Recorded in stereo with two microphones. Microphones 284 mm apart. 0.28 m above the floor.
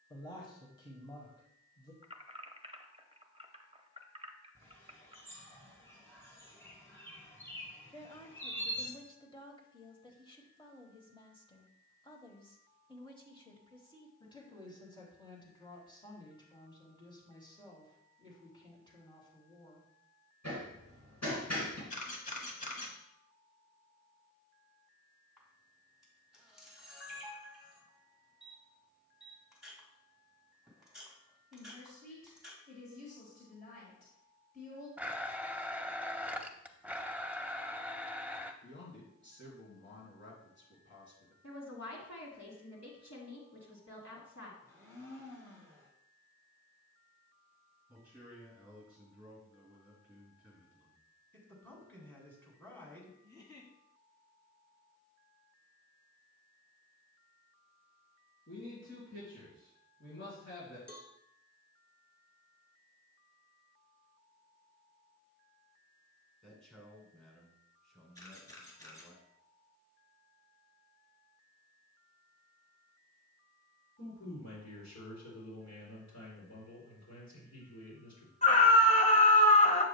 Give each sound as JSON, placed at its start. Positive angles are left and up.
{"t": 0.1, "sound": "a man speaking", "side_deg": 15, "distance_m": 1.2}
{"t": 2.0, "sound": "keys jangling", "side_deg": -20, "distance_m": 0.6}
{"t": 4.5, "sound": "a bird", "side_deg": 10, "distance_m": 2.5}
{"t": 7.9, "sound": "a woman speaking", "side_deg": 15, "distance_m": 1.0}
{"t": 14.2, "sound": "a woman speaking", "side_deg": 15, "distance_m": 2.5}
{"t": 20.4, "sound": "hammering", "side_deg": 70, "distance_m": 3.0}
{"t": 21.9, "sound": "a camera shutter", "side_deg": 30, "distance_m": 1.2}
{"t": 25.4, "sound": "a camera shutter", "side_deg": 0, "distance_m": 2.5}
{"t": 31.5, "sound": "a woman speaking", "side_deg": 35, "distance_m": 1.8}
{"t": 35.0, "sound": "a blender", "side_deg": -5, "distance_m": 0.5}
{"t": 38.6, "sound": "a man speaking", "side_deg": 45, "distance_m": 2.5}
{"t": 41.4, "sound": "a woman speaking", "side_deg": 65, "distance_m": 2.5}
{"t": 44.6, "sound": "a blender", "side_deg": 10, "distance_m": 3.0}
{"t": 47.9, "sound": "a man speaking", "side_deg": -5, "distance_m": 3.5}
{"t": 51.3, "sound": "a man speaking", "side_deg": 5, "distance_m": 2.5}
{"t": 53.2, "sound": "a giggle", "side_deg": 15, "distance_m": 1.4}
{"t": 58.5, "sound": "a man speaking", "side_deg": 45, "distance_m": 3.0}
{"t": 60.9, "sound": "a cowbell", "side_deg": 55, "distance_m": 0.8}
{"t": 66.4, "sound": "a man speaking", "side_deg": 0, "distance_m": 2.0}
{"t": 68.2, "sound": "a camera shutter", "side_deg": 10, "distance_m": 1.7}
{"t": 74.0, "sound": "a man speaking", "side_deg": 75, "distance_m": 4.0}
{"t": 78.4, "sound": "a scream", "side_deg": 25, "distance_m": 1.0}